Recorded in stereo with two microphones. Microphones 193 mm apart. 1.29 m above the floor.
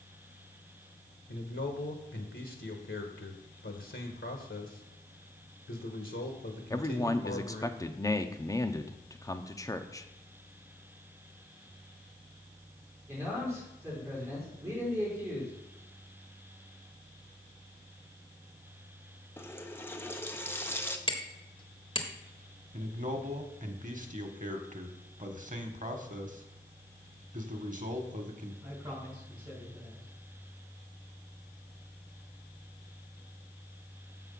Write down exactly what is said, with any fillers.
And a noble and bestial character, by the same process, is the result of the Everyone is expected, nay, commanded, to come to church. In arms, said the President, lead in the accused. An ignoble and bestial character, by the same process, is the result of the... Con I promise, he said it fast.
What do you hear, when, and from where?
1.3 s a man speaking: 80° left, 1.1 m
6.7 s a man speaking: 15° left (ahead or behind), 0.5 m
13.1 s a man speaking: 15° right (ahead or behind), 4 m
19.4 s a running tap: 10° left (ahead or behind), 0.7 m
21.1 s hammering: 25° left (ahead or behind), 1.1 m
22.7 s a man speaking: 40° right (ahead or behind), 1.2 m
28.6 s a man speaking: 25° right (ahead or behind), 5 m